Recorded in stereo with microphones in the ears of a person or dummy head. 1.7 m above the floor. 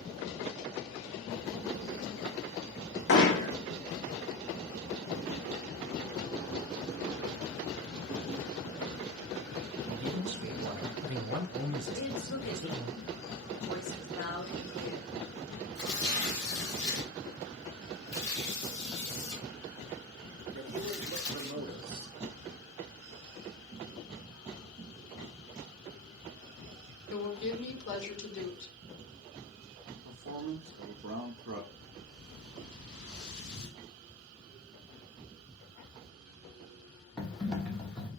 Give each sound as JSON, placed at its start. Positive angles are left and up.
{"t": 3.1, "sound": "hammering", "side_deg": 55, "distance_m": 0.8}
{"t": 9.9, "sound": "a man speaking", "side_deg": -65, "distance_m": 0.8}
{"t": 11.9, "sound": "a woman speaking", "side_deg": 65, "distance_m": 1.1}
{"t": 15.8, "sound": "tearing paper", "side_deg": 20, "distance_m": 2.5}
{"t": 20.5, "sound": "a man speaking", "side_deg": -40, "distance_m": 0.8}
{"t": 27.1, "sound": "a woman speaking", "side_deg": 70, "distance_m": 1.3}
{"t": 29.9, "sound": "a man speaking", "side_deg": -70, "distance_m": 0.5}
{"t": 31.7, "sound": "an explosion", "side_deg": 55, "distance_m": 2.5}
{"t": 37.2, "sound": "typing on a keyboard", "side_deg": 0, "distance_m": 0.9}